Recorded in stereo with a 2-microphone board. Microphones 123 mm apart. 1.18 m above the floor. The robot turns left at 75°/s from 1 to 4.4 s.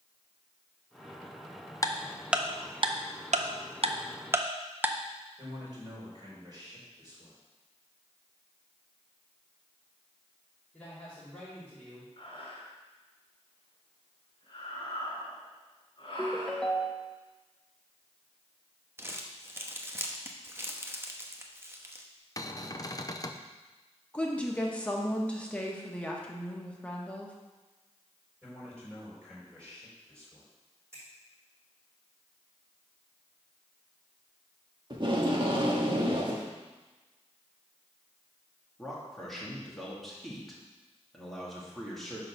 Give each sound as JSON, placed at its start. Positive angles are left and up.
{"t": 1.8, "sound": "ticking", "side_deg": 30, "distance_m": 0.6}
{"t": 5.4, "sound": "a man speaking", "side_deg": -35, "distance_m": 4.5}
{"t": 10.7, "sound": "a man speaking", "side_deg": 10, "distance_m": 3.5}
{"t": 12.2, "sound": "breathing", "side_deg": 45, "distance_m": 2.5}
{"t": 16.2, "sound": "a ringtone", "side_deg": 5, "distance_m": 0.5}
{"t": 19.0, "sound": "crumpling", "side_deg": -20, "distance_m": 0.9}
{"t": 22.4, "sound": "a cupboard door", "side_deg": 30, "distance_m": 0.6}
{"t": 24.1, "sound": "a woman speaking", "side_deg": 10, "distance_m": 1.5}
{"t": 28.4, "sound": "a man speaking", "side_deg": 10, "distance_m": 4.5}
{"t": 30.9, "sound": "a finger snap", "side_deg": -20, "distance_m": 5.0}
{"t": 34.9, "sound": "tape being pulled", "side_deg": -40, "distance_m": 1.3}
{"t": 38.8, "sound": "a man speaking", "side_deg": 0, "distance_m": 2.5}